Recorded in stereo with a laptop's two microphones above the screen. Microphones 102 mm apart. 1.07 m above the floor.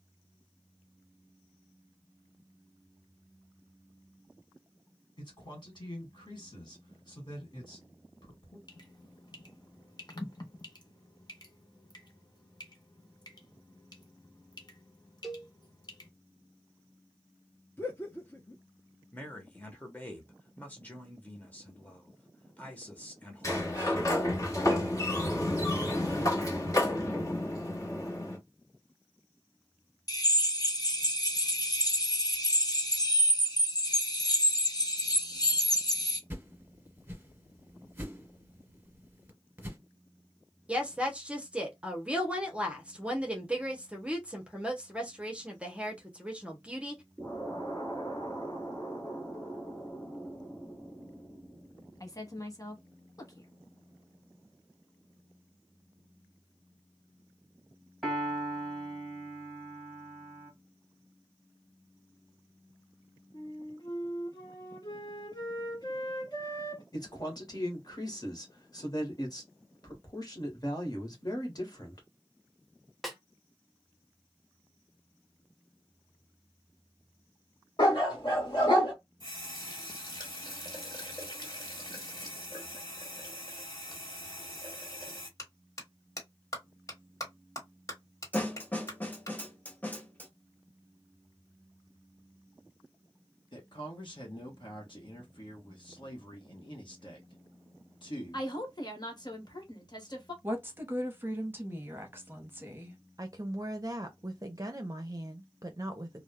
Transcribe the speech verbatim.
its quantity increases so that its proportion. Mary and her babe must join Venus in love, Isis and Yes, that's just it. A real one at last. One that invigorates the roots and promotes the restoration of the hair to its original beauty. I said to myself, look here. Its quantity increases so that its proportionate value is very different. That Congress had no power to interfere with slavery in any state. Two. I hope they are not so impertinent as to fo- What's the good of freedom to me, Your Excellency? I can wear that with a gun in my hand, but not with a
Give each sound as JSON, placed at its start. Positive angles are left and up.
{"t": 5.2, "sound": "a man speaking", "side_deg": 45, "distance_m": 1.6}
{"t": 8.7, "sound": "dripping", "side_deg": 45, "distance_m": 0.5}
{"t": 15.2, "sound": "a cowbell", "side_deg": 0, "distance_m": 0.6}
{"t": 17.8, "sound": "laughter", "side_deg": 25, "distance_m": 0.7}
{"t": 19.1, "sound": "a man speaking", "side_deg": 15, "distance_m": 0.6}
{"t": 23.4, "sound": "a sliding door", "side_deg": 35, "distance_m": 1.1}
{"t": 30.1, "sound": "a drill", "side_deg": 40, "distance_m": 0.7}
{"t": 36.3, "sound": "a whoosh", "side_deg": -20, "distance_m": 1.4}
{"t": 40.7, "sound": "a woman speaking", "side_deg": -10, "distance_m": 0.7}
{"t": 47.2, "sound": "an explosion", "side_deg": 30, "distance_m": 1.2}
{"t": 52.0, "sound": "a woman speaking", "side_deg": 35, "distance_m": 0.7}
{"t": 58.0, "sound": "a piano", "side_deg": 0, "distance_m": 1.3}
{"t": 63.3, "sound": "a flute", "side_deg": 40, "distance_m": 1.1}
{"t": 66.9, "sound": "a man speaking", "side_deg": 40, "distance_m": 1.0}
{"t": 73.0, "sound": "a snare drum", "side_deg": 0, "distance_m": 0.8}
{"t": 77.8, "sound": "a dog barking", "side_deg": 50, "distance_m": 1.1}
{"t": 79.2, "sound": "a running tap", "side_deg": 45, "distance_m": 1.5}
{"t": 85.4, "sound": "a clap", "side_deg": 35, "distance_m": 1.4}
{"t": 88.3, "sound": "a snare drum", "side_deg": 15, "distance_m": 0.6}
{"t": 93.5, "sound": "a man speaking", "side_deg": 50, "distance_m": 0.9}
{"t": 98.3, "sound": "a woman speaking", "side_deg": 45, "distance_m": 1.0}
{"t": 100.4, "sound": "a woman speaking", "side_deg": -20, "distance_m": 0.9}
{"t": 103.2, "sound": "a woman speaking", "side_deg": -35, "distance_m": 0.5}